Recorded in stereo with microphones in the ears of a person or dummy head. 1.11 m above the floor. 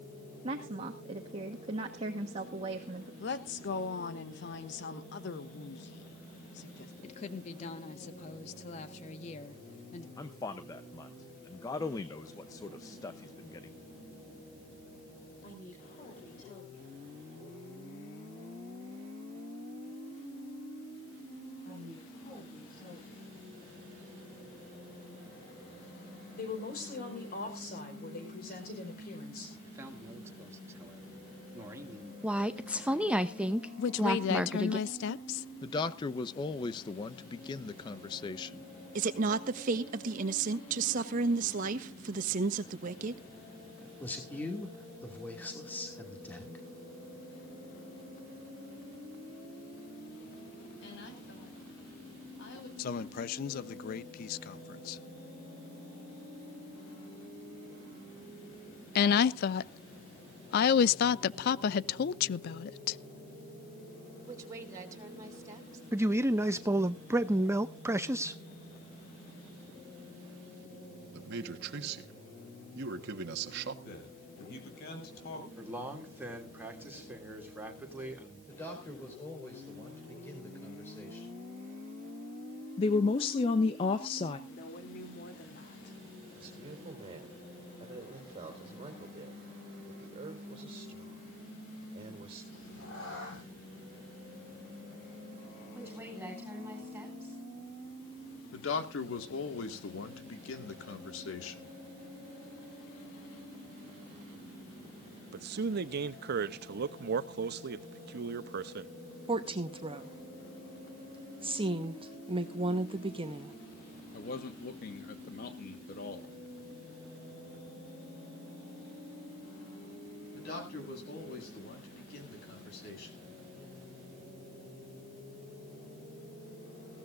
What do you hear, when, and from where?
0.4 s a woman speaking: 40° right (ahead or behind), 1.3 m
3.2 s a woman speaking: 55° left (ahead or behind), 1.0 m
7.0 s a woman speaking: 45° left (ahead or behind), 1.5 m
10.2 s a man speaking: 25° left (ahead or behind), 0.7 m
15.4 s a woman speaking: 50° left (ahead or behind), 4 m
21.6 s a woman speaking: 40° left (ahead or behind), 10 m
26.3 s a woman speaking: 45° left (ahead or behind), 5 m
29.6 s a man speaking: 15° right (ahead or behind), 2.5 m
32.2 s a woman speaking: 10° right (ahead or behind), 0.8 m
33.8 s a woman speaking: 75° left (ahead or behind), 0.6 m
35.6 s a man speaking: 30° left (ahead or behind), 0.8 m
39.0 s a woman speaking: 45° right (ahead or behind), 1.2 m
44.0 s a man speaking: 5° left (ahead or behind), 2.5 m
50.8 s a woman speaking: 80° left, 6.5 m
52.8 s a man speaking: 60° left (ahead or behind), 0.8 m
59.0 s a woman speaking: 60° left (ahead or behind), 0.6 m
64.2 s a woman speaking: 20° right (ahead or behind), 3 m
65.9 s a man speaking: 15° right (ahead or behind), 0.6 m
71.1 s a man speaking: 65° right (ahead or behind), 1.4 m
73.8 s a man speaking: 65° left (ahead or behind), 7 m
75.6 s a man speaking: 15° right (ahead or behind), 3 m
78.5 s a man speaking: 15° left (ahead or behind), 4.5 m
82.8 s a woman speaking: 35° left (ahead or behind), 0.9 m
84.5 s a woman speaking: 55° left (ahead or behind), 3.5 m
86.3 s a man speaking: 30° right (ahead or behind), 3.5 m
92.5 s a cat meowing: 70° left (ahead or behind), 7.5 m
95.7 s a woman speaking: 15° right (ahead or behind), 7.5 m
98.5 s a man speaking: 90° left, 2 m
105.3 s a man speaking: 65° right (ahead or behind), 0.8 m
109.3 s a woman speaking: 30° right (ahead or behind), 1.1 m
114.1 s a man speaking: 55° left (ahead or behind), 1.3 m
120.3 s a man speaking: 65° left (ahead or behind), 9.5 m